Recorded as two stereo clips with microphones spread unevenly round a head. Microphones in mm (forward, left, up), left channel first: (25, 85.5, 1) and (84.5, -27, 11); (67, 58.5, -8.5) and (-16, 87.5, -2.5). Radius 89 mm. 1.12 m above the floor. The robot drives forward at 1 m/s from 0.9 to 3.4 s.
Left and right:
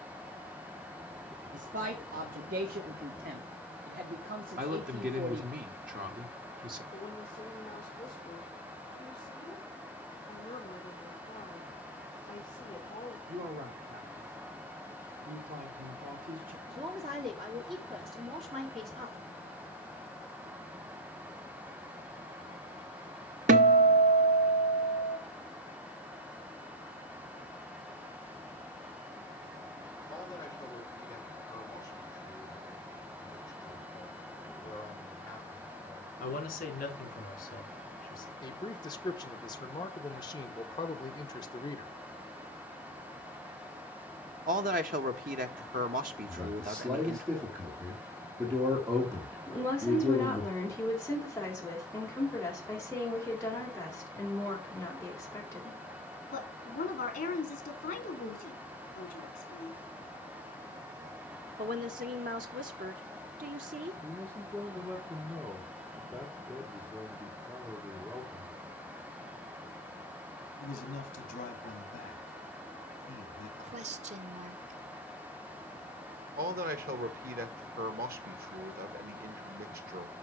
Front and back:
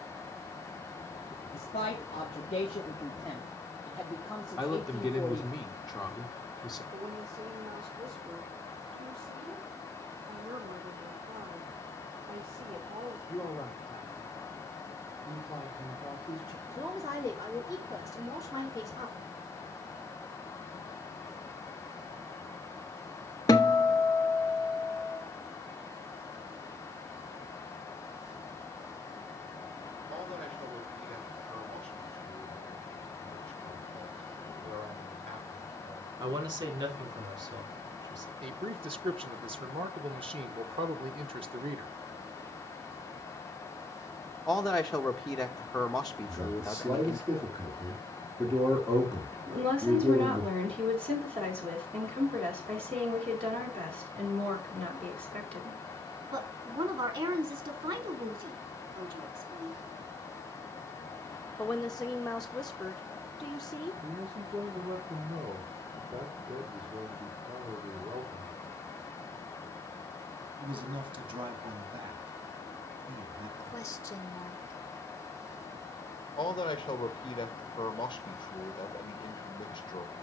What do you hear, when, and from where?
1.5 s a man speaking: 45° right, 2.0 m; by 5.5 s 110° right, 1.4 m
4.6 s a woman speaking: 110° right, 1.3 m
6.9 s a woman speaking: 170° left, 1.3 m
13.3 s a man speaking: 105° right, 1.7 m
16.7 s a woman speaking: 125° right, 3 m
23.5 s a guitar: 85° right, 0.7 m
30.1 s a man speaking: 165° right, 5 m
36.2 s a man speaking: 130° left, 3 m
38.4 s a man speaking: 175° left, 1.1 m
44.5 s a man speaking: 105° right, 0.9 m
46.3 s a man speaking: 135° right, 1.8 m
49.5 s a woman speaking: 160° right, 4 m
56.3 s a woman speaking: 135° left, 3 m
61.6 s a woman speaking: 105° right, 0.9 m
64.0 s a man speaking: 145° right, 1.0 m
70.6 s a man speaking: 135° left, 2 m
73.6 s a woman speaking: 75° right, 0.7 m
76.4 s a man speaking: 80° right, 1.3 m